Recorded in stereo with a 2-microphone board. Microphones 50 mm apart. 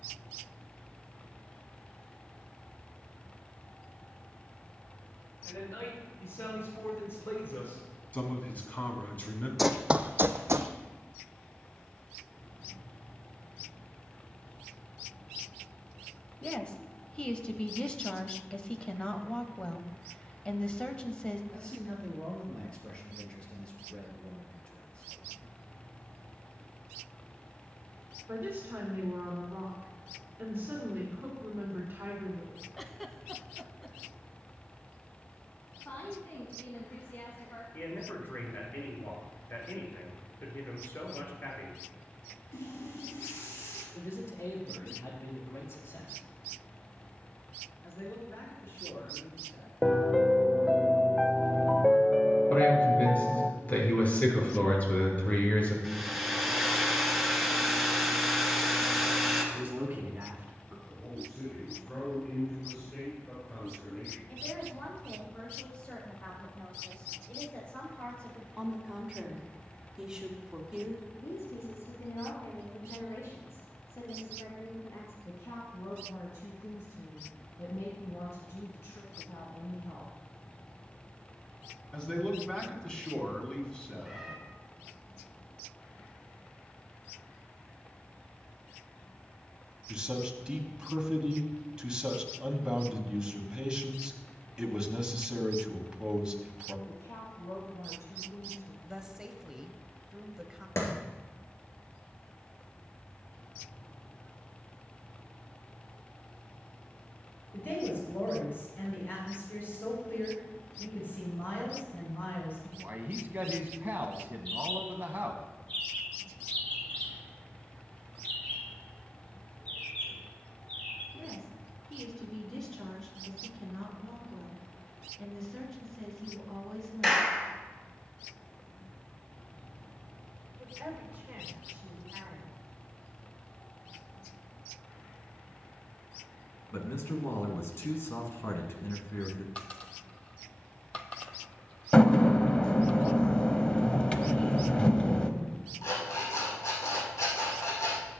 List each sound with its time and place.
5.4 s a man speaking: 65° left (ahead or behind), 6 m; by 7.8 s 45° left (ahead or behind), 5 m
8.1 s a man speaking: 35° left (ahead or behind), 2.5 m
9.6 s running footsteps: centre (ahead or behind), 0.9 m; by 10.7 s 80° right, 1.0 m
16.4 s a woman speaking: 25° left (ahead or behind), 0.9 m
21.5 s a man speaking: 25° left (ahead or behind), 4.5 m
28.3 s a woman speaking: 50° right (ahead or behind), 2.5 m
32.8 s a giggle: centre (ahead or behind), 0.9 m
35.9 s a woman speaking: 45° left (ahead or behind), 2 m
37.7 s a man speaking: 50° left (ahead or behind), 4 m
42.5 s a running tap: 80° left, 4 m
43.9 s a man speaking: 65° left (ahead or behind), 4 m
47.8 s a man speaking: 60° left (ahead or behind), 3 m
49.8 s a piano: centre (ahead or behind), 0.5 m
52.5 s a man speaking: 35° left (ahead or behind), 4.5 m
55.8 s a hair dryer: centre (ahead or behind), 2.5 m
59.5 s a man speaking: 40° right (ahead or behind), 3 m
60.9 s a man speaking: 15° left (ahead or behind), 6 m
64.3 s a woman speaking: 30° left (ahead or behind), 5.5 m
68.6 s a woman speaking: 20° right (ahead or behind), 2 m
71.2 s a woman speaking: 75° left (ahead or behind), 4.5 m
75.2 s a woman speaking: 65° left (ahead or behind), 2.5 m
81.9 s a man speaking: 15° left (ahead or behind), 2.5 m
84.0 s a cat meowing: 10° right (ahead or behind), 3 m
89.9 s a man speaking: 15° right (ahead or behind), 1.8 m
96.9 s a woman speaking: 80° left, 6 m
98.8 s a woman speaking: 15° right (ahead or behind), 1.1 m
100.8 s a clap: 75° left (ahead or behind), 3.5 m
107.5 s a woman speaking: 45° left (ahead or behind), 5.5 m
112.8 s a man speaking: 40° right (ahead or behind), 1.6 m
114.5 s a bird: 30° left (ahead or behind), 2.5 m
121.1 s a woman speaking: 10° left (ahead or behind), 3.5 m
127.0 s a clap: 10° left (ahead or behind), 3 m
130.6 s a woman speaking: 30° right (ahead or behind), 6 m
136.7 s a man speaking: 60° left (ahead or behind), 2 m
139.6 s a dropped coin: 25° left (ahead or behind), 1.0 m
141.9 s a door slam: 25° left (ahead or behind), 0.8 m
145.8 s an alarm clock: 85° left, 4 m